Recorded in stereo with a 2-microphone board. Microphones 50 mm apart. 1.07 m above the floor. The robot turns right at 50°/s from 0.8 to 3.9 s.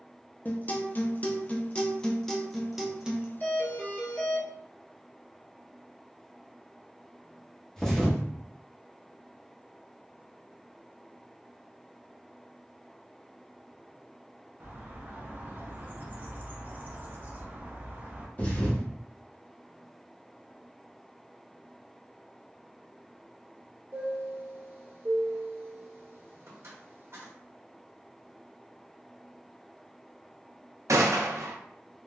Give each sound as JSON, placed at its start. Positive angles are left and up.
{"t": 0.5, "sound": "a guitar", "azimuth_deg": 90, "distance_m": 0.6}
{"t": 3.4, "sound": "a doorbell", "side_deg": 40, "distance_m": 1.9}
{"t": 7.8, "sound": "a thud", "side_deg": 10, "distance_m": 0.7}
{"t": 14.6, "sound": "a bird", "side_deg": -35, "distance_m": 0.6}
{"t": 18.4, "sound": "a thud", "side_deg": 35, "distance_m": 1.0}
{"t": 23.9, "sound": "a chime", "side_deg": -60, "distance_m": 0.9}
{"t": 30.9, "sound": "a gunshot", "side_deg": -80, "distance_m": 0.5}